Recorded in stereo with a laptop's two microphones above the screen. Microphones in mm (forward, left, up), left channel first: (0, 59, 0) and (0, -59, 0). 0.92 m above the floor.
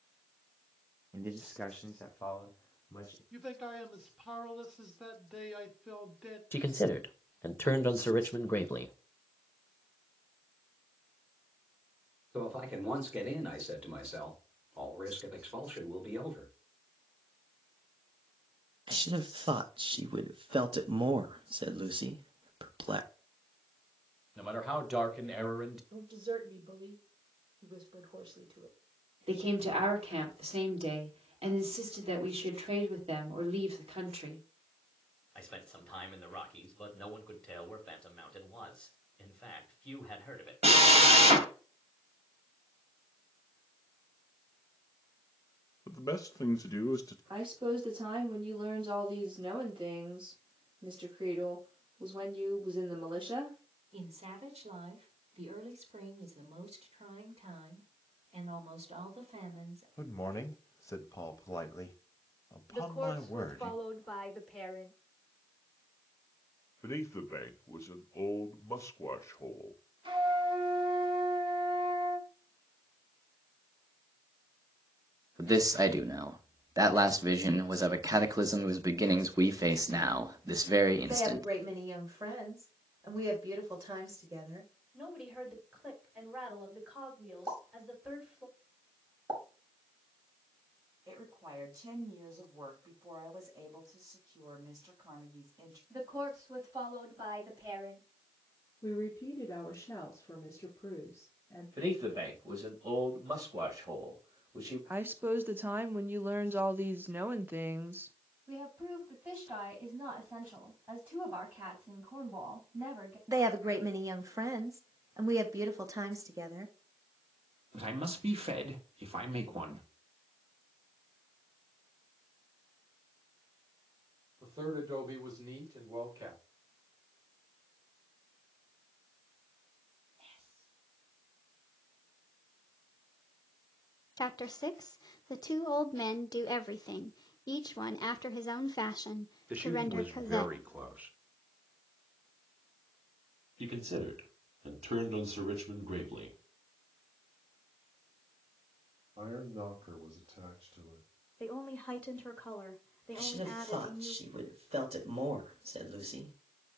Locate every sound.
1.1 s a man speaking: 30° right (ahead or behind), 0.5 m; by 3.2 s 30° left (ahead or behind), 2.5 m
3.3 s a man speaking: centre (ahead or behind), 1.9 m
6.5 s a man speaking: 20° left (ahead or behind), 1.0 m
12.3 s a man speaking: 15° right (ahead or behind), 4 m
18.9 s a man speaking: 50° right (ahead or behind), 0.7 m
24.4 s a man speaking: centre (ahead or behind), 1.2 m
25.9 s a woman speaking: 45° right (ahead or behind), 3 m
29.3 s a woman speaking: 60° right (ahead or behind), 2.5 m
35.4 s a man speaking: 10° left (ahead or behind), 3 m
40.6 s a drill: 65° right (ahead or behind), 3 m
45.9 s a man speaking: 30° left (ahead or behind), 0.5 m
47.3 s a woman speaking: 45° right (ahead or behind), 4.5 m
53.9 s a woman speaking: 75° right (ahead or behind), 2.5 m
60.0 s a man speaking: 30° left (ahead or behind), 1.1 m
62.7 s a woman speaking: 5° left (ahead or behind), 2.5 m
66.8 s a man speaking: 25° left (ahead or behind), 1.0 m
70.0 s a flute: 45° right (ahead or behind), 1.2 m
75.4 s a man speaking: 30° right (ahead or behind), 0.6 m
81.1 s a woman speaking: 30° right (ahead or behind), 3.5 m
84.9 s a woman speaking: 5° right (ahead or behind), 4.5 m
87.5 s a pop: 35° right (ahead or behind), 5.5 m
91.1 s a woman speaking: 30° right (ahead or behind), 4.5 m
95.9 s a woman speaking: 30° right (ahead or behind), 4.5 m
98.8 s a woman speaking: 25° left (ahead or behind), 3 m
101.8 s a man speaking: 30° right (ahead or behind), 4 m
104.9 s a woman speaking: 20° right (ahead or behind), 0.6 m
108.5 s a woman speaking: 20° right (ahead or behind), 5 m
113.3 s a woman speaking: 30° right (ahead or behind), 1.2 m
117.7 s a man speaking: 65° right (ahead or behind), 1.4 m
124.4 s a man speaking: 30° right (ahead or behind), 3.5 m
130.2 s whispering: 60° right (ahead or behind), 4.5 m
134.2 s a woman speaking: 35° left (ahead or behind), 0.6 m
139.5 s a man speaking: 15° right (ahead or behind), 0.8 m
143.6 s a man speaking: 80° right, 2 m
149.2 s a man speaking: 65° right (ahead or behind), 1.7 m
151.4 s a woman speaking: 15° left (ahead or behind), 1.8 m
153.2 s a man speaking: 65° right (ahead or behind), 2 m